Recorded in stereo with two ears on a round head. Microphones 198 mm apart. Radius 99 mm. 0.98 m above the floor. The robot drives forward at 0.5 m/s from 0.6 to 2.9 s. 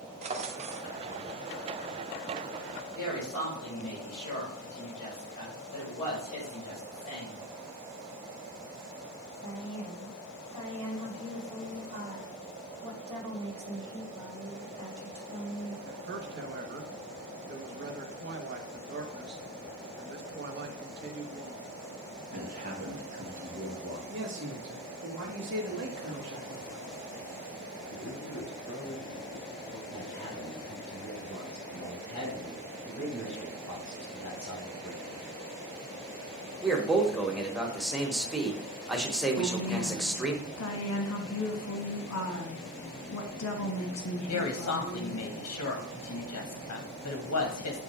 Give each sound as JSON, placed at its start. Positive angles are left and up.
{"t": 0.2, "sound": "a drawer", "side_deg": -30, "distance_m": 0.6}
{"t": 3.0, "sound": "a woman speaking", "side_deg": 30, "distance_m": 4.5}
{"t": 9.4, "sound": "a woman speaking", "side_deg": -30, "distance_m": 2.5}
{"t": 15.8, "sound": "a man speaking", "side_deg": -50, "distance_m": 1.0}
{"t": 22.3, "sound": "a man speaking", "side_deg": -35, "distance_m": 1.8}
{"t": 24.1, "sound": "a man speaking", "side_deg": -55, "distance_m": 1.3}
{"t": 27.9, "sound": "a man speaking", "side_deg": 55, "distance_m": 2.5}
{"t": 29.9, "sound": "a man speaking", "side_deg": 35, "distance_m": 4.0}
{"t": 36.6, "sound": "a man speaking", "side_deg": -5, "distance_m": 1.1}
{"t": 39.4, "sound": "a woman speaking", "side_deg": 70, "distance_m": 1.3}
{"t": 44.3, "sound": "a woman speaking", "side_deg": 75, "distance_m": 1.1}